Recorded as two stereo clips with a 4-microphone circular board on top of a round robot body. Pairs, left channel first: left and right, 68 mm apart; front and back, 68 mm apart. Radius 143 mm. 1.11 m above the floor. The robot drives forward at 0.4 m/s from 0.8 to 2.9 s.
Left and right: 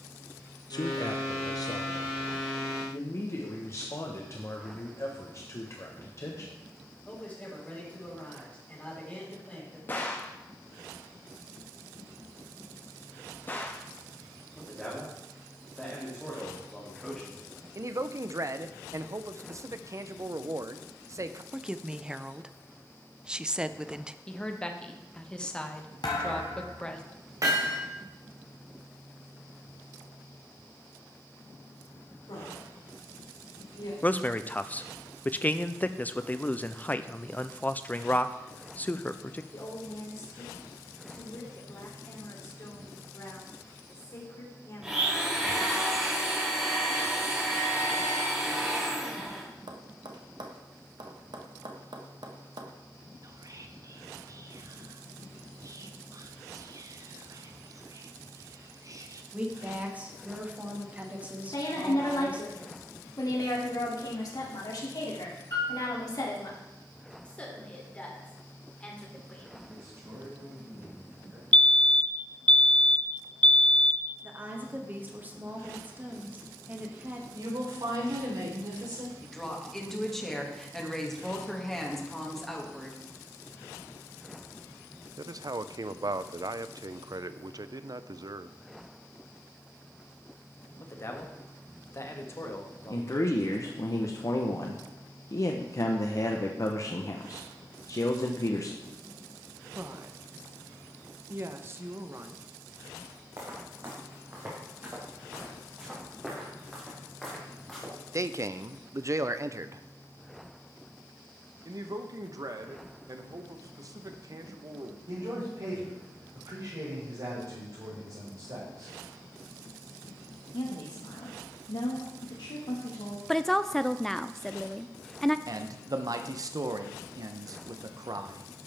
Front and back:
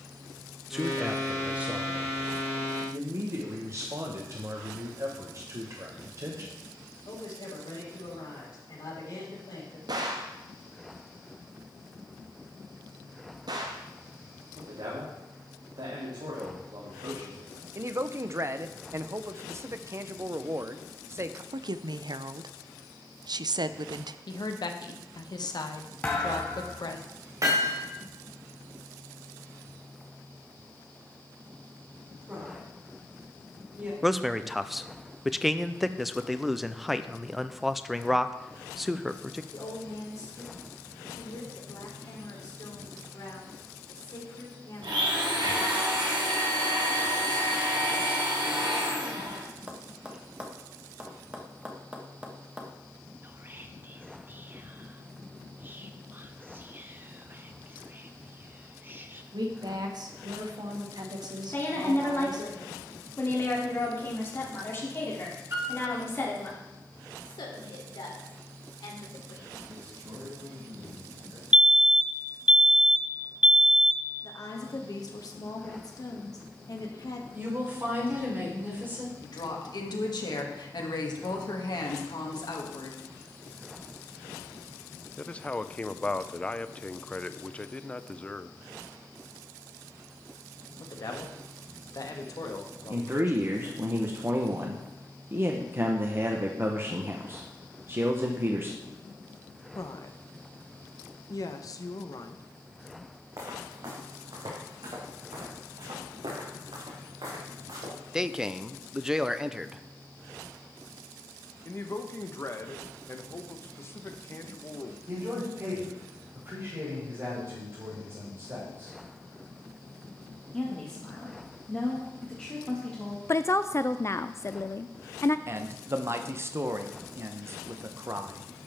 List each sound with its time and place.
0.7 s a man speaking: 95° left, 1.0 m; by 6.6 s 135° left, 1.4 m
7.0 s a man speaking: 20° left, 6 m
9.9 s a gunshot: 155° left, 0.8 m
14.6 s a man speaking: 175° left, 3 m
17.8 s a man speaking: 130° right, 0.8 m
21.5 s a woman speaking: 170° right, 0.5 m
24.3 s a woman speaking: 10° left, 1.3 m
26.0 s a thud: 70° left, 0.9 m
27.4 s hammering: 135° right, 2.0 m
32.3 s a woman speaking: 110° left, 4 m
34.0 s a man speaking: 95° left, 0.7 m
39.5 s a woman speaking: 40° left, 3 m
44.8 s a blender: 170° right, 2 m
49.7 s tapping: 105° right, 1.5 m
53.2 s whispering: 120° right, 1.5 m
59.3 s a woman speaking: 160° right, 2 m
61.5 s a woman speaking: 55° left, 3 m
65.5 s a piano: 130° left, 5.5 m
67.2 s a woman speaking: 15° left, 3 m
69.7 s a man speaking: 145° right, 7 m
71.5 s a fire alarm: 135° left, 1.0 m
74.2 s a woman speaking: 25° right, 2 m
77.3 s a woman speaking: 120° right, 4 m
79.2 s a woman speaking: 5° left, 2.5 m
85.2 s a man speaking: 70° right, 0.7 m
90.8 s a man speaking: 35° left, 1.6 m
92.9 s a man speaking: 125° left, 1.1 m
99.8 s a woman speaking: 35° right, 1.0 m
103.4 s footsteps: 140° right, 3.5 m; by 108.0 s 175° left, 6.5 m
108.1 s a man speaking: 100° right, 0.8 m
111.7 s a man speaking: 55° right, 1.2 m
115.1 s a man speaking: 125° right, 5 m
120.5 s a woman speaking: 80° left, 1.9 m
123.3 s a woman speaking: 5° left, 0.5 m
125.5 s a man speaking: 125° right, 0.8 m